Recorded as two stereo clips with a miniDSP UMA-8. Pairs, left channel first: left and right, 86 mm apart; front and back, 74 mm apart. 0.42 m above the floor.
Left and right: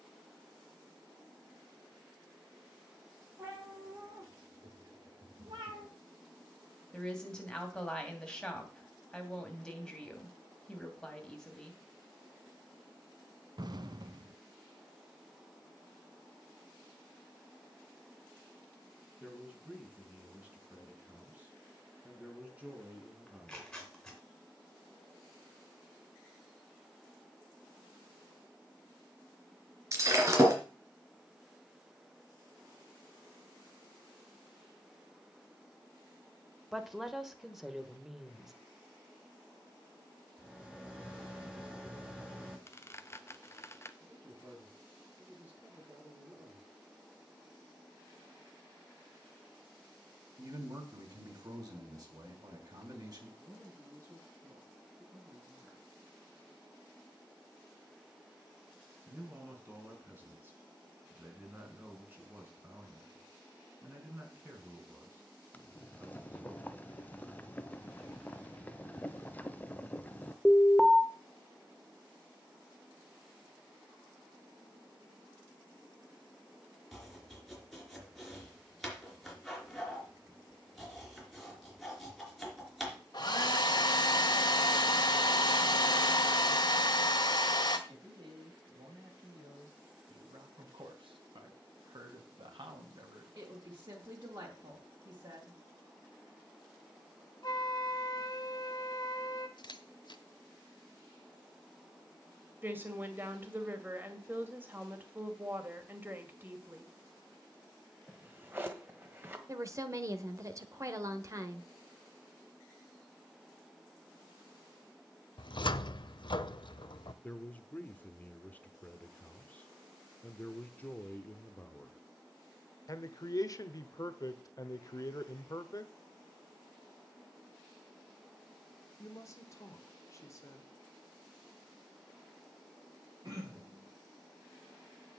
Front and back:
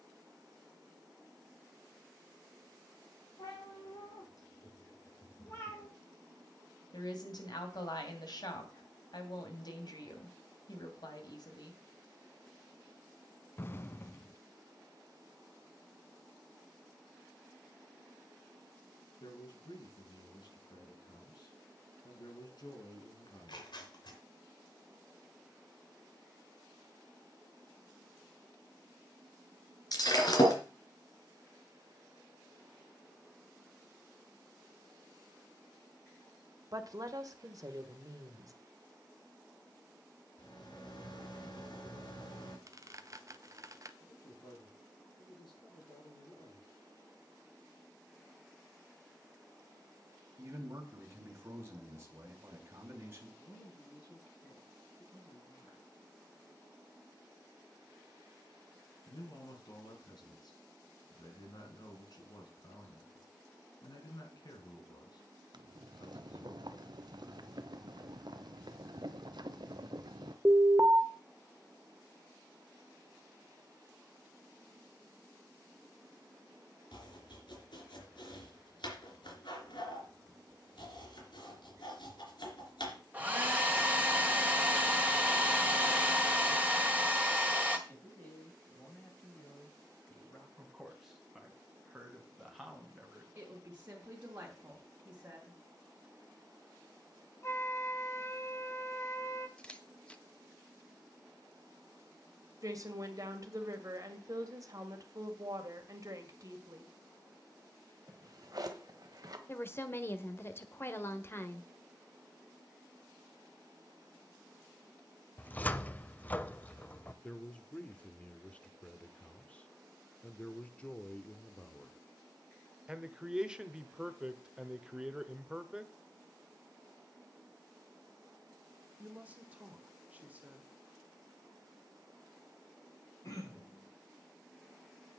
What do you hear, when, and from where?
3.4 s a cat meowing: 30° right, 4.5 m; by 5.9 s 60° right, 3 m
6.9 s a woman speaking: 10° left, 2.5 m
13.6 s an explosion: 60° right, 0.5 m
19.2 s a man speaking: 15° right, 4 m
23.3 s tearing paper: 10° left, 3.5 m
29.9 s breaking glass: 35° right, 3 m
36.7 s a woman speaking: 175° right, 1.3 m
40.4 s a rattle: 10° right, 5.5 m
42.7 s a squeak: 145° left, 0.6 m
44.0 s a man speaking: 15° right, 6 m
50.4 s a man speaking: 125° right, 3 m
53.4 s a woman speaking: 30° right, 6.5 m
59.1 s a man speaking: 20° right, 4.5 m
65.5 s boiling: 160° left, 0.7 m
70.5 s an alarm: 175° left, 1.2 m
76.9 s chopping: straight ahead, 3.5 m
83.1 s a hair dryer: 110° left, 1.8 m
87.9 s a man speaking: 65° right, 4 m
90.6 s a man speaking: 95° right, 3 m
93.3 s a woman speaking: 120° right, 3.5 m
97.4 s a flute: 50° left, 1.0 m
99.6 s a camera shutter: 75° left, 1.1 m
102.6 s a woman speaking: 150° right, 1.9 m
108.1 s a drawer: 155° right, 1.4 m
109.5 s a woman speaking: 50° right, 1.3 m
115.4 s a cupboard door: 65° left, 0.5 m
117.2 s a man speaking: 50° left, 0.9 m
122.9 s a man speaking: 105° left, 1.0 m
129.0 s a woman speaking: 120° left, 1.7 m
133.2 s throat clearing: 45° right, 5 m